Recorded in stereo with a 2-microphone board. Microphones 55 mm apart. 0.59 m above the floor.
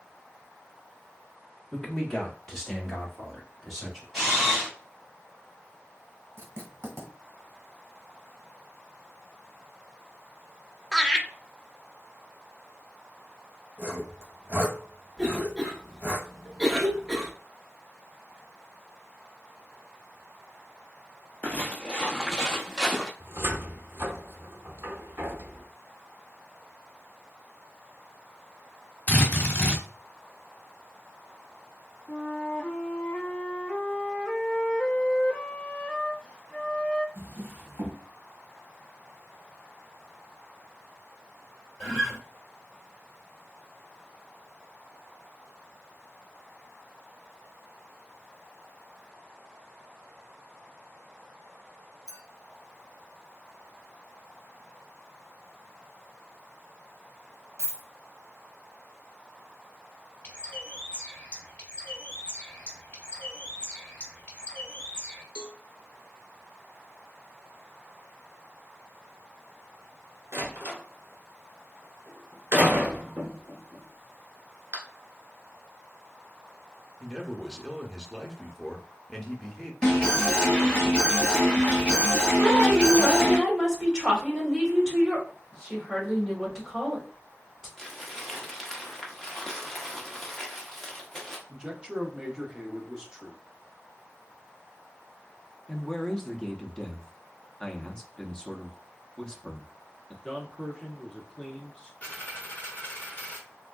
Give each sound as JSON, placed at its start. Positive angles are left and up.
{"t": 1.7, "sound": "a man speaking", "side_deg": 15, "distance_m": 1.0}
{"t": 4.1, "sound": "a camera shutter", "side_deg": -5, "distance_m": 2.5}
{"t": 6.4, "sound": "writing", "side_deg": -45, "distance_m": 1.1}
{"t": 10.9, "sound": "laughter", "side_deg": 0, "distance_m": 0.7}
{"t": 13.8, "sound": "sawing", "side_deg": -40, "distance_m": 2.5}
{"t": 15.2, "sound": "a cough", "side_deg": 0, "distance_m": 1.0}
{"t": 21.4, "sound": "footsteps", "side_deg": 35, "distance_m": 0.7}
{"t": 23.2, "sound": "a cupboard door", "side_deg": -50, "distance_m": 0.6}
{"t": 29.1, "sound": "a drill", "side_deg": 35, "distance_m": 1.5}
{"t": 32.1, "sound": "a flute", "side_deg": 25, "distance_m": 0.9}
{"t": 37.1, "sound": "a drawer", "side_deg": -40, "distance_m": 1.7}
{"t": 41.8, "sound": "a guitar", "side_deg": 10, "distance_m": 1.5}
{"t": 52.1, "sound": "a clink", "side_deg": -20, "distance_m": 0.9}
{"t": 57.6, "sound": "a dropped coin", "side_deg": -65, "distance_m": 0.8}
{"t": 60.2, "sound": "a bird", "side_deg": 30, "distance_m": 1.3}
{"t": 65.3, "sound": "a cowbell", "side_deg": -35, "distance_m": 1.0}
{"t": 70.3, "sound": "a door slam", "side_deg": -50, "distance_m": 1.5}
{"t": 77.0, "sound": "a man speaking", "side_deg": 10, "distance_m": 0.7}
{"t": 79.8, "sound": "an alarm", "side_deg": 15, "distance_m": 1.6}
{"t": 82.4, "sound": "a woman speaking", "side_deg": -5, "distance_m": 2.5}
{"t": 87.8, "sound": "crumpling", "side_deg": 10, "distance_m": 1.0}
{"t": 91.5, "sound": "a man speaking", "side_deg": -15, "distance_m": 0.8}
{"t": 95.7, "sound": "a man speaking", "side_deg": 20, "distance_m": 0.6}
{"t": 100.2, "sound": "a man speaking", "side_deg": 15, "distance_m": 0.9}
{"t": 102.0, "sound": "a dropped coin", "side_deg": 35, "distance_m": 1.0}